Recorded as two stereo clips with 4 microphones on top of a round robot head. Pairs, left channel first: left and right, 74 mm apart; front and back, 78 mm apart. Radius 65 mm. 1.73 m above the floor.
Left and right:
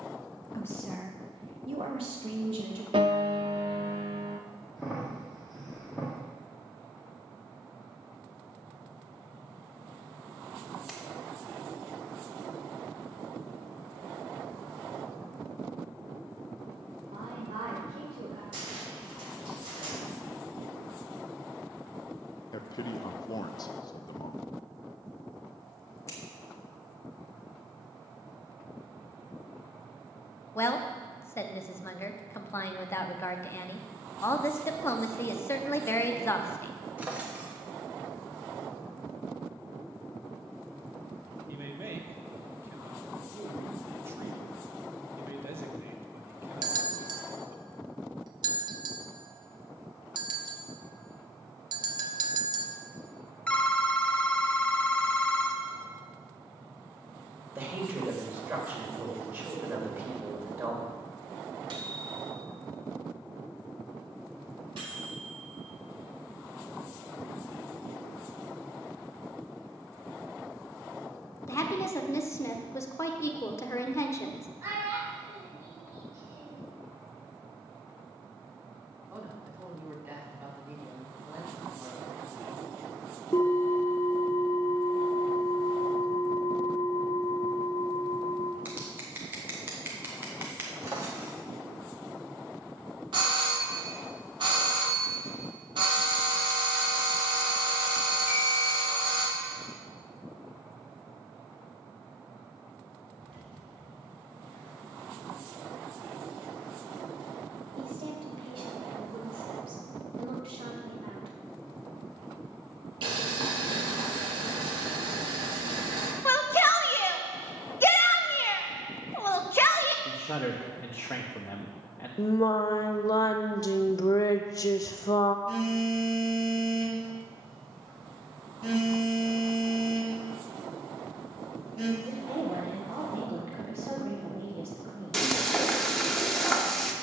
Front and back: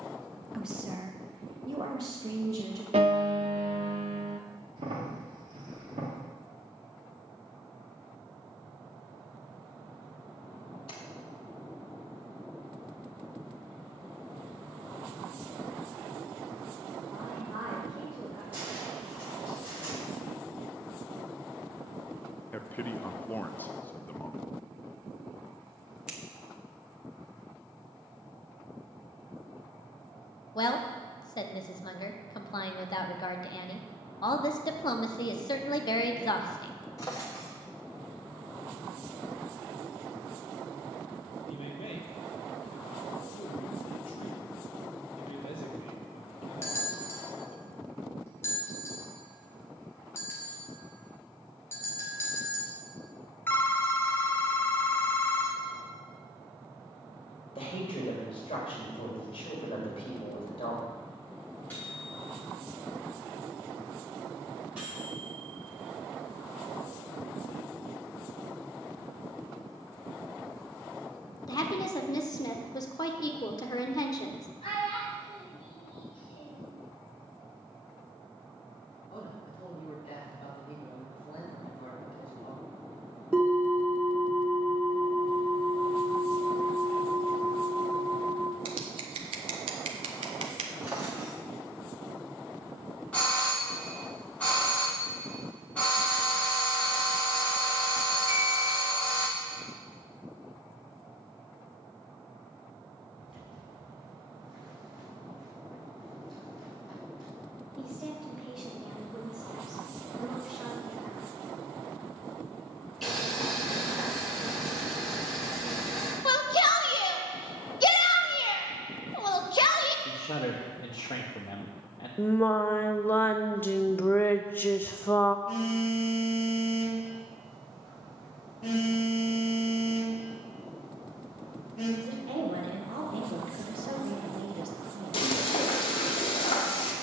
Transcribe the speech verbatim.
Oh, sir, you are a stranger to the... Have pity on Florence, said the monk. Well, said Missus Munger, complying without regard to Annie, all this diplomacy is certainly very exhausting. He may make, he may designate. The hatred of instruction for the children of the people with the dog. The happiness of Miss Smith was quite equal to her intentions. Oh no, I told him you were daft about the video and the landline brought up the price of dog food. He stamped impatiently on the wooden steps and looked sharply round. I'll kill you! Get out here! I'll kill you! He shuddered and shrank from them. And my London Bridge is falling. As if anyone in all England could be so great a lady as the Queen.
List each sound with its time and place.
0.5 s a woman speaking: 100° left, 0.6 m; by 2.8 s 115° right, 2 m
2.9 s a piano: 140° right, 0.5 m
4.8 s a crack: 175° right, 1.8 m
10.9 s a splash: 5° right, 1.6 m
17.1 s a woman speaking: 100° right, 1.8 m
18.5 s a cupboard door: 100° right, 3.5 m
22.5 s a man speaking: 65° left, 0.6 m
26.1 s scissors: 110° left, 1.1 m
30.6 s a woman speaking: 35° left, 1.0 m
37.0 s a drawer: 35° right, 1.1 m
41.5 s a man speaking: 35° right, 1.3 m
46.6 s a bell: 65° right, 1.0 m
53.5 s a phone ringing: 35° left, 0.6 m
57.5 s a woman speaking: 30° right, 3 m
61.7 s a microwave: 75° right, 1.5 m
64.8 s a microwave: 100° right, 5.5 m
71.5 s a woman speaking: 40° left, 1.2 m
74.6 s a child speaking: 40° right, 4 m
79.1 s a man speaking: 30° right, 3.5 m
83.3 s a bell: 115° left, 1.5 m
88.7 s scissors: 165° right, 0.8 m
90.8 s a drawer: 115° right, 1.3 m
93.1 s a doorbell: 75° right, 2.5 m
98.3 s a chime: 35° right, 5 m
103.2 s footsteps: 95° right, 4 m; by 107.3 s 85° right, 6 m
107.8 s a woman speaking: 95° right, 2 m
113.0 s boiling: 85° right, 1.6 m
116.2 s a shout: 30° left, 0.9 m
120.0 s a man speaking: 25° left, 0.9 m
122.2 s singing: 65° left, 0.5 m
125.5 s a phone buzzing: 85° right, 5.5 m
132.0 s a woman speaking: 155° right, 2.0 m
135.1 s frying: 5° left, 1.3 m